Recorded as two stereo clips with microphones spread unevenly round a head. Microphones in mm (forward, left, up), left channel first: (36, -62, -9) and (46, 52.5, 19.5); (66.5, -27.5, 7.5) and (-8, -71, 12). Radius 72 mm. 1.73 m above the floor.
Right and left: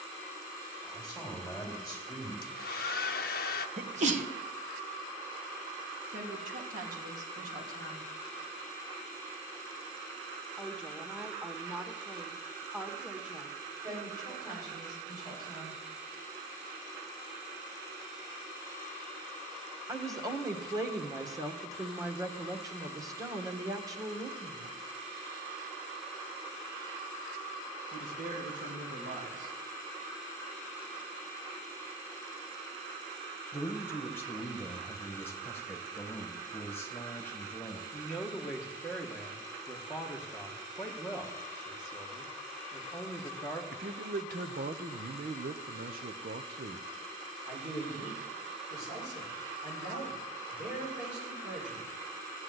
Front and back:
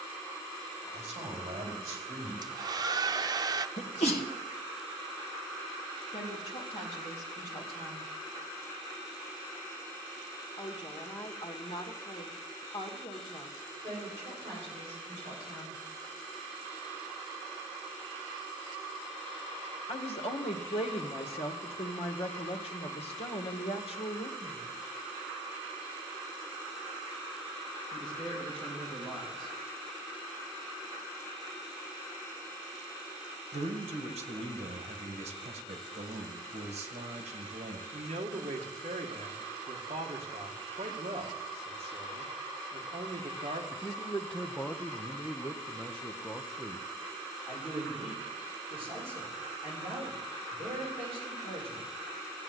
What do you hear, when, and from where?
0.8 s a man speaking: 165° left, 4 m
2.4 s a hair dryer: 105° right, 0.7 m
3.8 s a sneeze: 70° left, 1.7 m
6.1 s a woman speaking: 80° left, 3 m
10.6 s a woman speaking: 10° left, 1.6 m
13.8 s a woman speaking: 145° left, 8.5 m
19.9 s a woman speaking: 25° left, 1.7 m
27.9 s a man speaking: 125° left, 3 m
33.5 s a man speaking: 175° right, 1.8 m
37.9 s a man speaking: 170° left, 1.7 m
43.7 s a man speaking: 115° left, 0.9 m
47.5 s a man speaking: 130° left, 5 m